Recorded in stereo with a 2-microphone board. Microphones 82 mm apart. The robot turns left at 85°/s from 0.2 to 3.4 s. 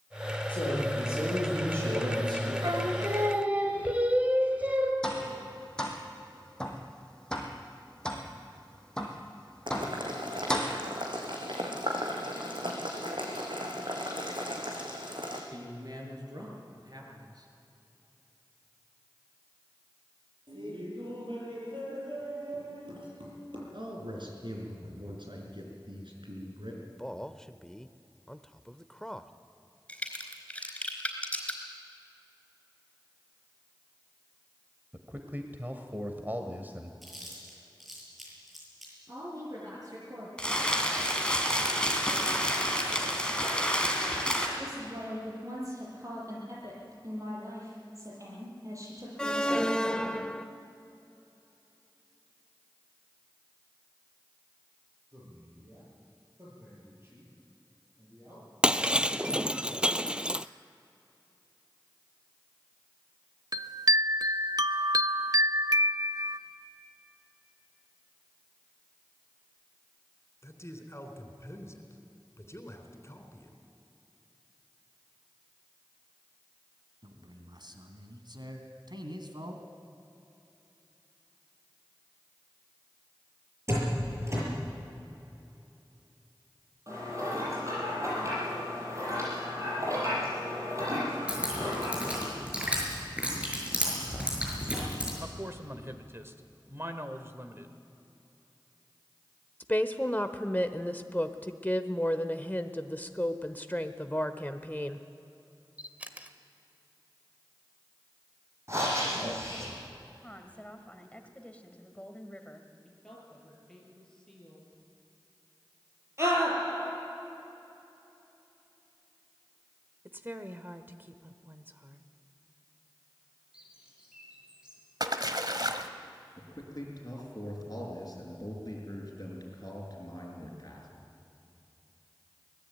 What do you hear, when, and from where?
0.5 s a man speaking: 85° left, 8.5 m; by 2.5 s 90° right, 8.5 m
2.6 s singing: 90° right, 2.0 m; by 4.9 s 155° right, 2.0 m
5.0 s tapping: 10° left (ahead or behind), 3 m
9.7 s boiling: 75° right (ahead or behind), 4 m
15.5 s a man speaking: 55° right (ahead or behind), 5.5 m
20.5 s laughter: 85° right, 8 m
23.7 s a man speaking: 75° right (ahead or behind), 6 m
26.8 s a man speaking: 5° left (ahead or behind), 0.8 m
29.9 s a crack: 15° left (ahead or behind), 4 m
34.9 s a man speaking: 25° right (ahead or behind), 1.6 m
37.0 s chewing: centre (ahead or behind), 8 m
39.1 s a woman speaking: 45° right (ahead or behind), 6.5 m
40.4 s crumpling: 10° left (ahead or behind), 3.5 m
44.6 s a woman speaking: 40° right (ahead or behind), 9 m
49.2 s an alarm: 10° left (ahead or behind), 0.9 m
55.1 s a man speaking: 30° right (ahead or behind), 9.5 m
58.6 s breaking glass: 10° right (ahead or behind), 0.5 m
63.5 s a chime: 50° right (ahead or behind), 0.6 m
70.4 s a man speaking: 35° left (ahead or behind), 3 m
77.0 s a man speaking: 65° right (ahead or behind), 2.5 m
83.7 s a door slam: 35° right (ahead or behind), 7.5 m
86.9 s dishes clattering: 40° right (ahead or behind), 9 m
91.3 s dripping: 15° right (ahead or behind), 6.5 m
95.2 s a man speaking: 30° right (ahead or behind), 1.6 m
99.6 s a woman speaking: 20° left (ahead or behind), 1.0 m
105.8 s a camera shutter: 20° right (ahead or behind), 1.5 m
108.7 s breathing: 35° right (ahead or behind), 6 m
110.2 s a woman speaking: 15° left (ahead or behind), 2 m
112.8 s a woman speaking: 10° left (ahead or behind), 8 m
116.2 s a scream: 35° right (ahead or behind), 7 m
120.0 s a woman speaking: 25° right (ahead or behind), 1.3 m
123.5 s a bird: 10° right (ahead or behind), 6 m
125.0 s a splash: 60° right (ahead or behind), 1.5 m
126.4 s a man speaking: 50° left (ahead or behind), 6 m